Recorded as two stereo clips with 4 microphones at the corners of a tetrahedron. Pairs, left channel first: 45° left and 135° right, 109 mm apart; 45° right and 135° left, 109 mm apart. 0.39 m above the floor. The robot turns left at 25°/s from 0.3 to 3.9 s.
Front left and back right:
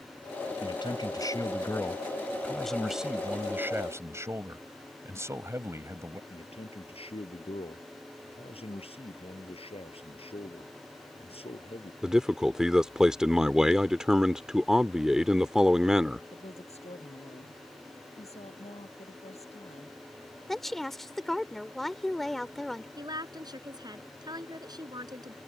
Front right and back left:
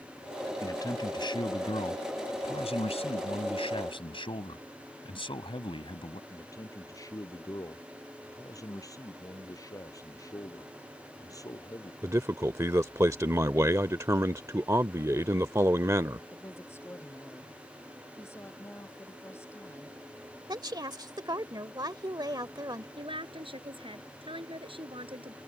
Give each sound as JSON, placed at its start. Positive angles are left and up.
{"t": 0.6, "sound": "a man speaking", "azimuth_deg": 10}
{"t": 6.3, "sound": "a man speaking", "azimuth_deg": 15}
{"t": 12.0, "sound": "a man speaking", "azimuth_deg": 145}
{"t": 16.3, "sound": "a woman speaking", "azimuth_deg": 20}
{"t": 20.5, "sound": "a woman speaking", "azimuth_deg": 130}
{"t": 23.0, "sound": "a woman speaking", "azimuth_deg": 170}